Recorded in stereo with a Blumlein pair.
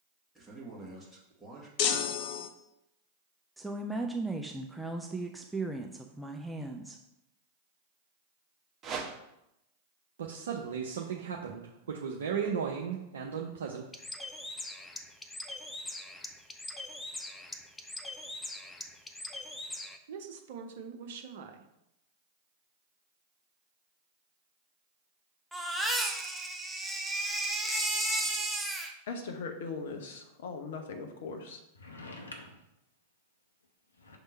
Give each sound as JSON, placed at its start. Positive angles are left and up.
{"t": 0.3, "sound": "a man speaking", "azimuth_deg": 0, "distance_m": 1.8}
{"t": 1.8, "sound": "a chime", "azimuth_deg": 45, "distance_m": 0.5}
{"t": 3.6, "sound": "a woman speaking", "azimuth_deg": 0, "distance_m": 0.5}
{"t": 8.8, "sound": "a whoosh", "azimuth_deg": -20, "distance_m": 1.3}
{"t": 10.2, "sound": "a man speaking", "azimuth_deg": -65, "distance_m": 0.7}
{"t": 13.9, "sound": "a bird", "azimuth_deg": 10, "distance_m": 0.5}
{"t": 20.1, "sound": "a woman speaking", "azimuth_deg": -55, "distance_m": 0.9}
{"t": 25.5, "sound": "a baby crying", "azimuth_deg": 0, "distance_m": 0.9}
{"t": 29.1, "sound": "a woman speaking", "azimuth_deg": 55, "distance_m": 0.9}
{"t": 31.8, "sound": "a drawer", "azimuth_deg": 70, "distance_m": 0.8}